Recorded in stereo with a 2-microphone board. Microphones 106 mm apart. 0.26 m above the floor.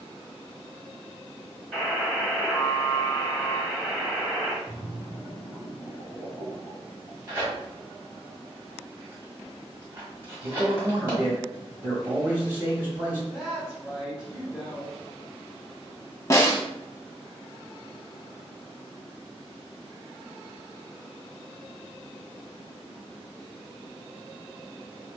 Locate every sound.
1.7 s a buzzer: 5° left (ahead or behind), 1.1 m
4.7 s a splash: 45° left (ahead or behind), 1.3 m
7.3 s tearing paper: 20° right (ahead or behind), 1.3 m
10.4 s a man speaking: 20° right (ahead or behind), 1.2 m
13.3 s a woman speaking: 10° right (ahead or behind), 1.1 m
16.3 s a snare drum: 30° left (ahead or behind), 0.6 m